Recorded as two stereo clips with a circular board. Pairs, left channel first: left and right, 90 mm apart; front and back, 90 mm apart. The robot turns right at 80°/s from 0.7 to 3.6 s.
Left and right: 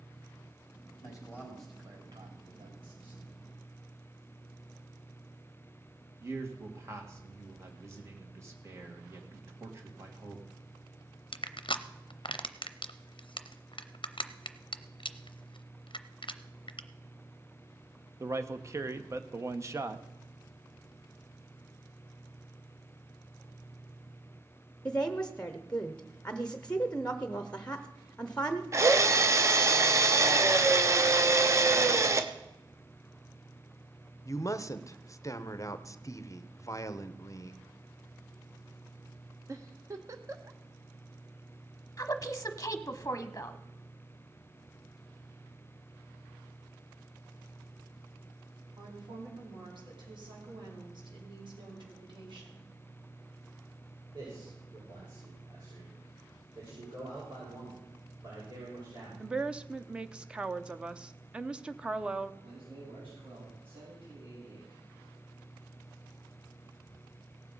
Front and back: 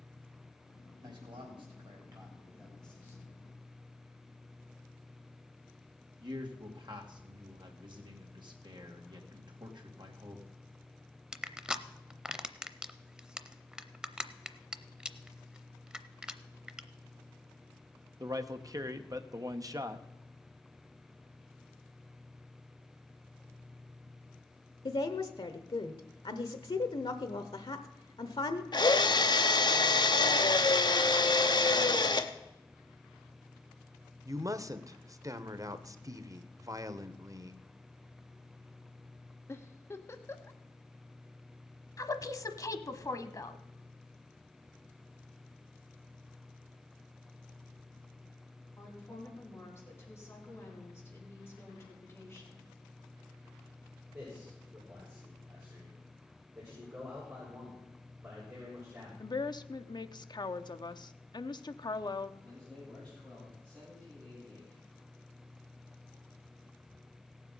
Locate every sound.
1.0 s a man speaking: 130° left, 4.5 m; by 3.2 s 50° right, 4.5 m
6.2 s a man speaking: 150° right, 2 m
11.3 s crushing: 100° left, 0.6 m
18.2 s a man speaking: 140° right, 0.8 m
24.9 s a woman speaking: 10° left, 0.8 m
28.7 s a drill: 35° right, 0.8 m
34.2 s a man speaking: 135° left, 0.7 m
39.5 s a giggle: 50° right, 0.9 m
42.0 s a woman speaking: 40° left, 0.8 m
48.8 s a woman speaking: 65° right, 4.5 m
54.1 s a man speaking: 115° right, 6 m
59.2 s a woman speaking: 15° right, 0.6 m
62.4 s a man speaking: 80° right, 7.5 m